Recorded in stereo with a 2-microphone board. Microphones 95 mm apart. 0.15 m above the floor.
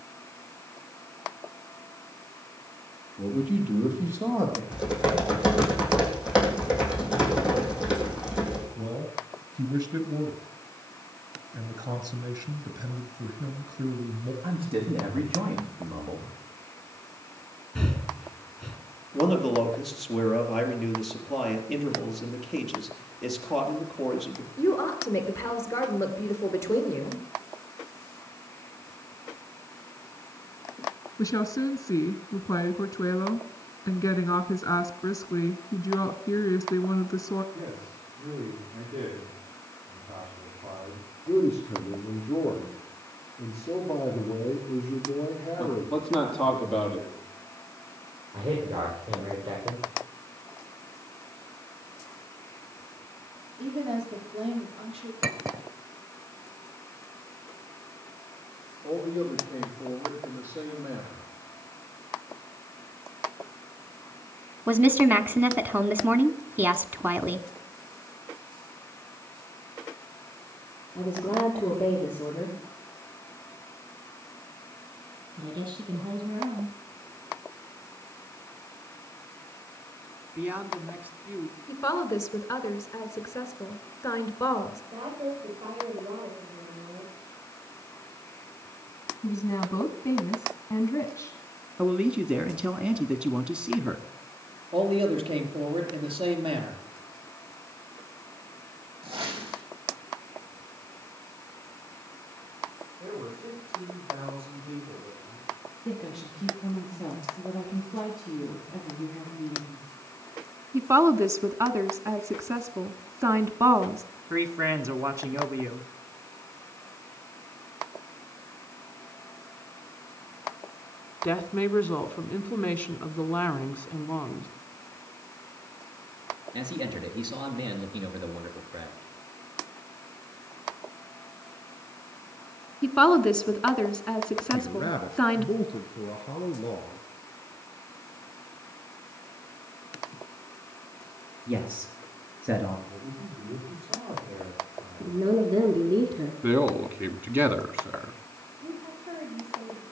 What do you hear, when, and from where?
3.2 s a man speaking: 10° right (ahead or behind), 4 m; by 4.6 s 30° right (ahead or behind), 5.5 m
4.7 s typing on a keyboard: 10° right (ahead or behind), 4 m
8.8 s a man speaking: 40° right (ahead or behind), 2 m
14.4 s a man speaking: 70° right (ahead or behind), 7.5 m
17.8 s breathing: 10° left (ahead or behind), 2 m
19.1 s a man speaking: centre (ahead or behind), 4.5 m
24.6 s a woman speaking: 30° left (ahead or behind), 3 m
31.2 s a woman speaking: 35° left (ahead or behind), 1.5 m
37.5 s a man speaking: 80° right, 7.5 m
41.3 s a man speaking: 10° left (ahead or behind), 4.5 m
45.6 s a man speaking: 5° left (ahead or behind), 6 m
48.3 s a man speaking: 75° right (ahead or behind), 8 m
53.6 s a woman speaking: 80° right, 6.5 m
55.2 s a clink: 30° right (ahead or behind), 1.3 m
58.8 s a man speaking: 20° right (ahead or behind), 7.5 m
64.7 s a woman speaking: 20° right (ahead or behind), 1.1 m
71.0 s a woman speaking: 15° left (ahead or behind), 5 m
75.4 s a woman speaking: 50° right (ahead or behind), 4 m
80.3 s a woman speaking: 15° right (ahead or behind), 1.7 m
81.7 s a woman speaking: 30° left (ahead or behind), 1.8 m
84.9 s a woman speaking: 70° right (ahead or behind), 9 m
89.2 s a woman speaking: 30° left (ahead or behind), 1.4 m
91.8 s a man speaking: 10° right (ahead or behind), 1.1 m
94.7 s a man speaking: 65° right (ahead or behind), 4 m
99.0 s a whoosh: 60° right (ahead or behind), 5 m
103.0 s a man speaking: 70° right (ahead or behind), 9 m
105.8 s a woman speaking: 5° right (ahead or behind), 4 m
110.7 s a woman speaking: 30° right (ahead or behind), 1.1 m
114.3 s a man speaking: 30° right (ahead or behind), 1.3 m
121.2 s a woman speaking: 20° left (ahead or behind), 1.1 m
126.5 s a man speaking: 45° right (ahead or behind), 2.5 m
132.8 s a woman speaking: 10° left (ahead or behind), 1.4 m
134.5 s a man speaking: 50° left (ahead or behind), 2.5 m
141.5 s a man speaking: 15° right (ahead or behind), 2.5 m
142.9 s a man speaking: 80° right, 9 m
145.0 s a woman speaking: 45° right (ahead or behind), 1.8 m
146.4 s a man speaking: 20° right (ahead or behind), 1.3 m
148.6 s a woman speaking: 80° right, 10 m